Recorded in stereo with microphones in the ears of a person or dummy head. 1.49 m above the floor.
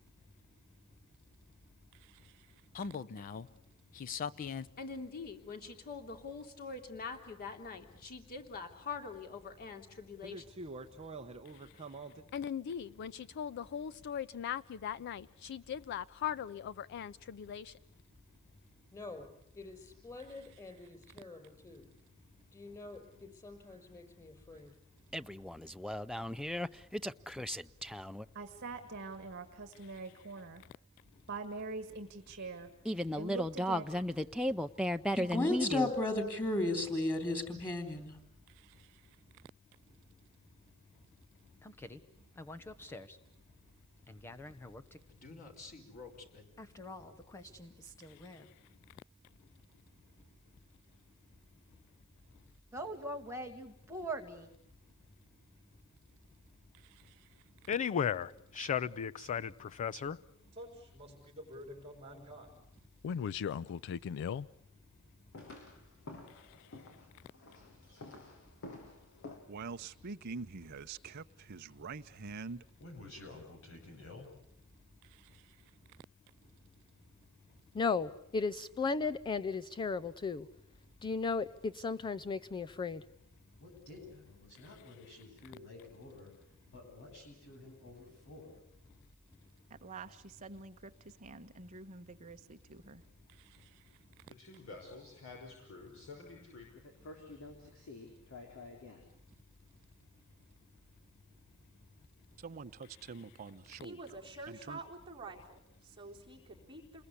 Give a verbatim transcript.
Humbled now, he sought the answer. And indeed, when she told the whole story to Matthew that night, she did laugh heartily over Anne's tribulation. Hitherto our toil had overcome all the... And indeed, when she told the whole story to Matthew that night, she did laugh heartily over Anne's tribulation. No, it is splendid and it is terrible too. Do you know, it sometimes makes me afraid. Everyone is well down here. It's a cursed town where... I sat down in our customary corner, by Mary's empty chair. Even the little dogs under the table fare better than we do. He glanced up rather curiously at his companion. Come, Kitty. I want you upstairs. And gathering her work to... Do not seek ropes, Ben. After all, the question is still rare. Go your way, you bore me. Anywhere, shouted the excited professor. Such must be the verdict of mankind. When was your uncle taken ill? While speaking, he has kept his right hand. When was your uncle taken ill? No, it is splendid and it is terrible too. Do you know, it, it sometimes makes me afraid. What did happen was not whether she threw Lake over, but what she threw him over for. At last she suddenly gripped his hand and drew him vigorously to her. The two vessels had as crew seventy-three... If at first you don't succeed, try, try again. Someone touched him upon the shoulder. He was a sure shot with the rifle, so's he could beat the...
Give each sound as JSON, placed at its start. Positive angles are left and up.
{"t": 2.8, "sound": "a man speaking", "side_deg": 50, "distance_m": 1.0}
{"t": 4.8, "sound": "a woman speaking", "side_deg": 55, "distance_m": 3.0}
{"t": 10.2, "sound": "a man speaking", "side_deg": -35, "distance_m": 1.0}
{"t": 12.3, "sound": "a woman speaking", "side_deg": 55, "distance_m": 0.8}
{"t": 18.9, "sound": "a woman speaking", "side_deg": 20, "distance_m": 6.0}
{"t": 25.1, "sound": "a man speaking", "side_deg": -5, "distance_m": 0.6}
{"t": 28.4, "sound": "a woman speaking", "side_deg": -60, "distance_m": 1.7}
{"t": 32.9, "sound": "a woman speaking", "side_deg": -5, "distance_m": 0.5}
{"t": 35.2, "sound": "a woman speaking", "side_deg": 20, "distance_m": 4.0}
{"t": 41.6, "sound": "a man speaking", "side_deg": 10, "distance_m": 1.3}
{"t": 45.1, "sound": "a man speaking", "side_deg": 50, "distance_m": 5.0}
{"t": 46.6, "sound": "a woman speaking", "side_deg": 15, "distance_m": 2.0}
{"t": 52.7, "sound": "a woman speaking", "side_deg": -15, "distance_m": 2.5}
{"t": 57.7, "sound": "a man speaking", "side_deg": 40, "distance_m": 0.8}
{"t": 60.5, "sound": "a man speaking", "side_deg": -30, "distance_m": 5.0}
{"t": 63.0, "sound": "a man speaking", "side_deg": 60, "distance_m": 0.6}
{"t": 65.3, "sound": "footsteps", "side_deg": 70, "distance_m": 6.5}
{"t": 69.5, "sound": "a man speaking", "side_deg": -60, "distance_m": 0.8}
{"t": 72.8, "sound": "a man speaking", "side_deg": 75, "distance_m": 7.5}
{"t": 77.8, "sound": "a woman speaking", "side_deg": 25, "distance_m": 0.7}
{"t": 83.6, "sound": "a man speaking", "side_deg": 65, "distance_m": 9.5}
{"t": 89.7, "sound": "a woman speaking", "side_deg": -45, "distance_m": 1.1}
{"t": 94.3, "sound": "a man speaking", "side_deg": 80, "distance_m": 6.0}
{"t": 96.8, "sound": "a man speaking", "side_deg": 70, "distance_m": 4.5}
{"t": 102.4, "sound": "a man speaking", "side_deg": -50, "distance_m": 0.7}
{"t": 103.8, "sound": "a woman speaking", "side_deg": -30, "distance_m": 4.0}